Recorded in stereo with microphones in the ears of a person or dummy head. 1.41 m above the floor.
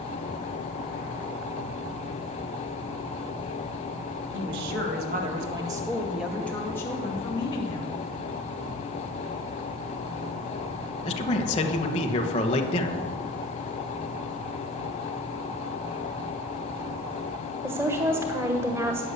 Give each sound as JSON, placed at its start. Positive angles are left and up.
{"t": 4.3, "sound": "a woman speaking", "side_deg": -60, "distance_m": 2.0}
{"t": 11.1, "sound": "a man speaking", "side_deg": 30, "distance_m": 1.3}
{"t": 17.6, "sound": "a woman speaking", "side_deg": -10, "distance_m": 1.2}